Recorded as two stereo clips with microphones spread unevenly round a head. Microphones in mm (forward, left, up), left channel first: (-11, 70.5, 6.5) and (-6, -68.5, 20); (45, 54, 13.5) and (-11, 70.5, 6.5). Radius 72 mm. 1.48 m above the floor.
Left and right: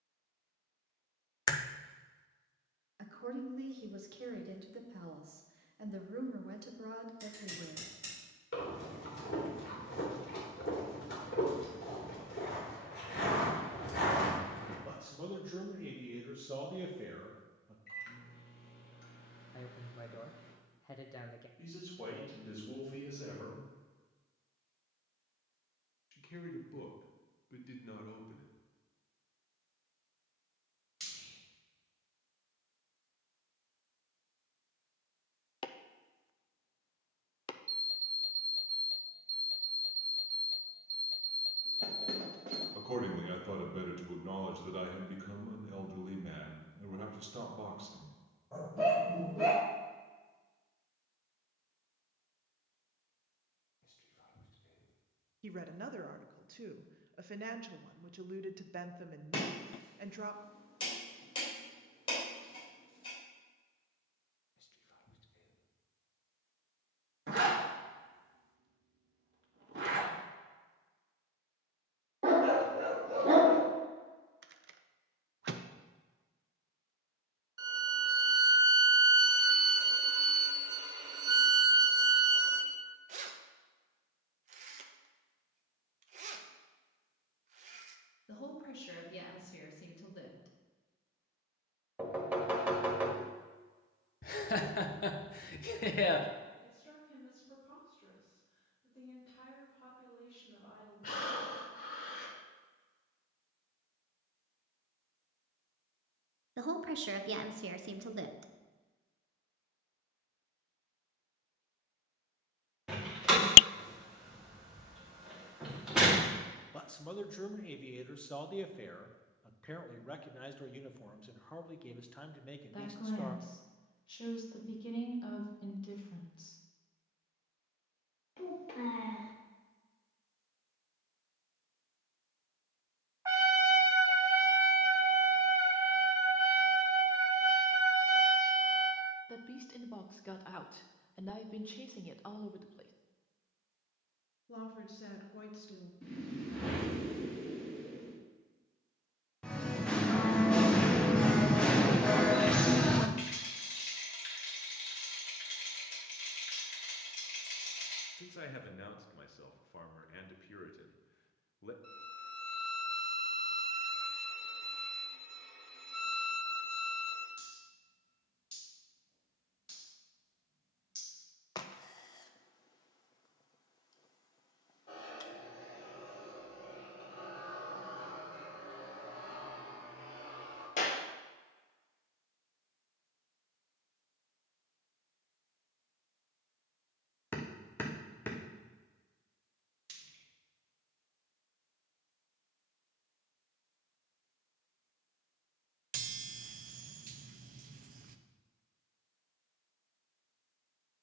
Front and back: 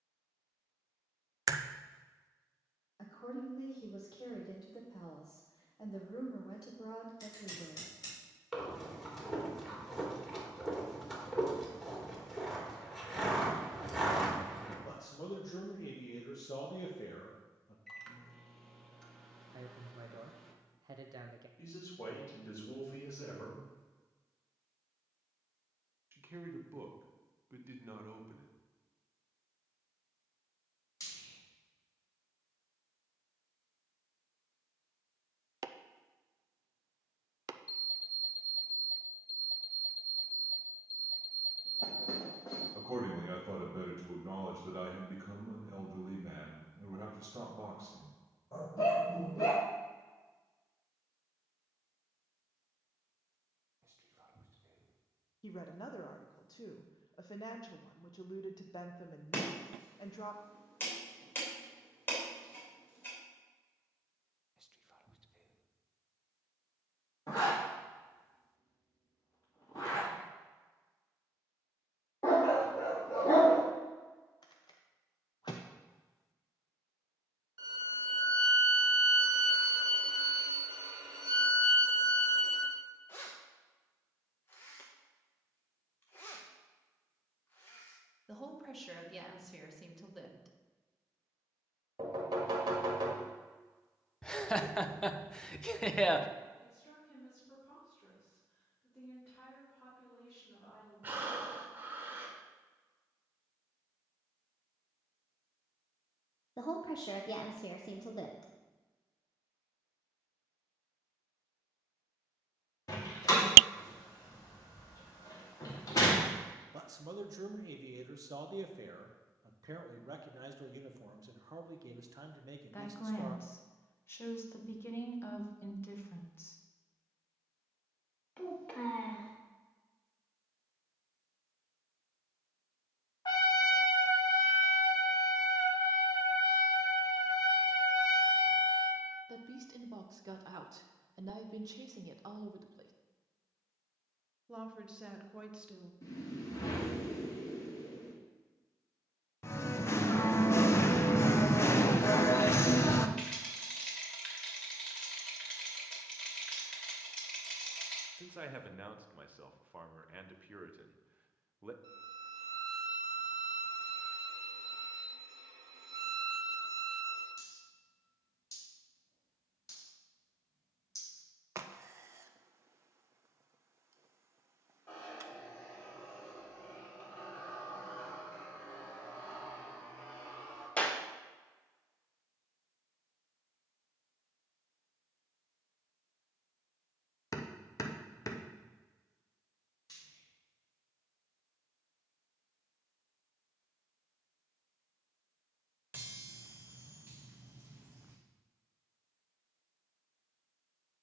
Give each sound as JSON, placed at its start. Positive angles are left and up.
{"t": 1.5, "sound": "a crack", "azimuth_deg": 155, "distance_m": 0.7}
{"t": 3.0, "sound": "a woman speaking", "azimuth_deg": -70, "distance_m": 1.3}
{"t": 7.2, "sound": "scissors", "azimuth_deg": -15, "distance_m": 3.0}
{"t": 8.5, "sound": "breathing", "azimuth_deg": 65, "distance_m": 3.0}
{"t": 14.8, "sound": "a man speaking", "azimuth_deg": -10, "distance_m": 1.0}
{"t": 17.9, "sound": "a microwave", "azimuth_deg": 65, "distance_m": 1.6}
{"t": 19.5, "sound": "a man speaking", "azimuth_deg": 155, "distance_m": 0.6}
{"t": 21.6, "sound": "a man speaking", "azimuth_deg": 20, "distance_m": 3.5}
{"t": 26.1, "sound": "a man speaking", "azimuth_deg": 110, "distance_m": 1.2}
{"t": 31.0, "sound": "frying", "azimuth_deg": 0, "distance_m": 3.0}
{"t": 35.6, "sound": "chopping", "azimuth_deg": 150, "distance_m": 0.5}
{"t": 37.7, "sound": "an alarm clock", "azimuth_deg": -60, "distance_m": 1.1}
{"t": 42.8, "sound": "a man speaking", "azimuth_deg": -135, "distance_m": 1.5}
{"t": 48.5, "sound": "a dog barking", "azimuth_deg": 0, "distance_m": 3.5}
{"t": 53.8, "sound": "whispering", "azimuth_deg": 120, "distance_m": 0.9}
{"t": 55.4, "sound": "a woman speaking", "azimuth_deg": -60, "distance_m": 0.6}
{"t": 59.3, "sound": "chopping", "azimuth_deg": 35, "distance_m": 3.0}
{"t": 64.6, "sound": "whispering", "azimuth_deg": 80, "distance_m": 1.0}
{"t": 67.3, "sound": "a zipper", "azimuth_deg": -80, "distance_m": 1.9}
{"t": 72.2, "sound": "a dog barking", "azimuth_deg": -55, "distance_m": 1.6}
{"t": 74.4, "sound": "a rattle", "azimuth_deg": -70, "distance_m": 0.6}
{"t": 77.6, "sound": "a violin", "azimuth_deg": -150, "distance_m": 0.9}
{"t": 83.1, "sound": "keys jangling", "azimuth_deg": -75, "distance_m": 0.7}
{"t": 88.3, "sound": "a woman speaking", "azimuth_deg": 70, "distance_m": 2.0}
{"t": 92.0, "sound": "knocking", "azimuth_deg": -165, "distance_m": 1.5}
{"t": 94.2, "sound": "laughter", "azimuth_deg": 60, "distance_m": 0.9}
{"t": 96.6, "sound": "a woman speaking", "azimuth_deg": 35, "distance_m": 3.5}
{"t": 101.0, "sound": "breathing", "azimuth_deg": 110, "distance_m": 1.6}
{"t": 106.6, "sound": "a woman speaking", "azimuth_deg": -80, "distance_m": 0.8}
{"t": 112.9, "sound": "a door slam", "azimuth_deg": -5, "distance_m": 2.0}
{"t": 116.7, "sound": "a man speaking", "azimuth_deg": 175, "distance_m": 0.8}
{"t": 122.7, "sound": "a woman speaking", "azimuth_deg": 35, "distance_m": 1.5}
{"t": 128.4, "sound": "a child speaking", "azimuth_deg": 45, "distance_m": 2.5}
{"t": 133.2, "sound": "a trumpet", "azimuth_deg": -15, "distance_m": 1.2}
{"t": 139.3, "sound": "a woman speaking", "azimuth_deg": 170, "distance_m": 0.8}
{"t": 144.5, "sound": "a woman speaking", "azimuth_deg": 90, "distance_m": 1.4}
{"t": 146.0, "sound": "a whoosh", "azimuth_deg": 5, "distance_m": 1.6}
{"t": 149.4, "sound": "singing", "azimuth_deg": 5, "distance_m": 0.5}
{"t": 153.2, "sound": "a rattle", "azimuth_deg": 55, "distance_m": 2.5}
{"t": 158.2, "sound": "a man speaking", "azimuth_deg": 100, "distance_m": 0.9}
{"t": 161.8, "sound": "a violin", "azimuth_deg": 180, "distance_m": 1.4}
{"t": 167.4, "sound": "a dropped coin", "azimuth_deg": 5, "distance_m": 4.0}
{"t": 171.6, "sound": "a crack", "azimuth_deg": 150, "distance_m": 0.5}
{"t": 174.9, "sound": "a zipper", "azimuth_deg": 35, "distance_m": 3.5}
{"t": 180.8, "sound": "a clap", "azimuth_deg": 50, "distance_m": 1.1}
{"t": 187.3, "sound": "hammering", "azimuth_deg": 15, "distance_m": 0.9}
{"t": 189.9, "sound": "frying", "azimuth_deg": -80, "distance_m": 1.4}
{"t": 195.9, "sound": "a chime", "azimuth_deg": -115, "distance_m": 0.5}